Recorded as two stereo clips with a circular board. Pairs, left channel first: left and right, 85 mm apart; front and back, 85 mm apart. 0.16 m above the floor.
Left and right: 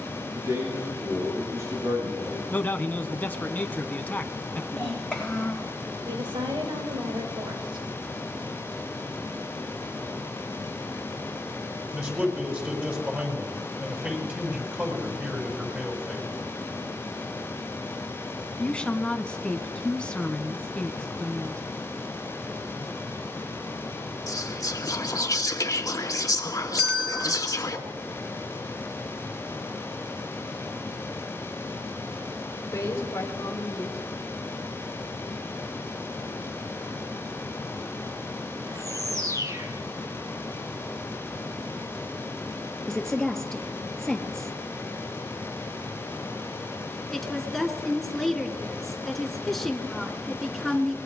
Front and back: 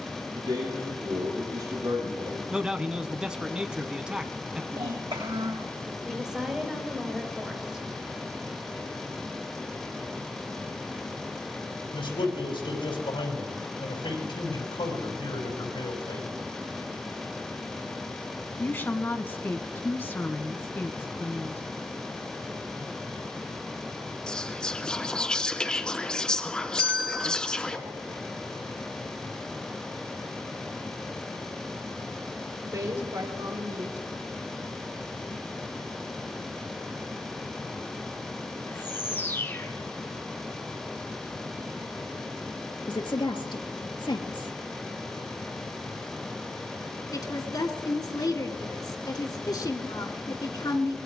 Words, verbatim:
No doubt he knows the desperate nature of the attack. We decided on the lighter course. Miss Woodville stood just behind them, and a faint tinge of color appeared in her pale face. You shall not escape two sermons, he exclaimed. Sometimes just get crazy. Feito by common reason. Is it sagacity? Sense? It was thus in his later years that his fishing rod had become the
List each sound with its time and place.
0.3 s a man speaking: 140° right, 9.5 m
2.5 s a man speaking: 120° left, 1.0 m
4.7 s a child speaking: 170° left, 8.5 m
6.0 s a woman speaking: 100° right, 4.5 m
11.9 s a man speaking: 15° right, 7 m
18.6 s a woman speaking: 30° left, 1.1 m
24.3 s whispering: 75° left, 2 m
26.8 s a bell: 135° right, 1.9 m
32.6 s a woman speaking: 145° left, 4.5 m
38.7 s a bird: 55° right, 2.5 m
42.9 s a woman speaking: 10° left, 2.5 m
47.1 s a woman speaking: 5° left, 2 m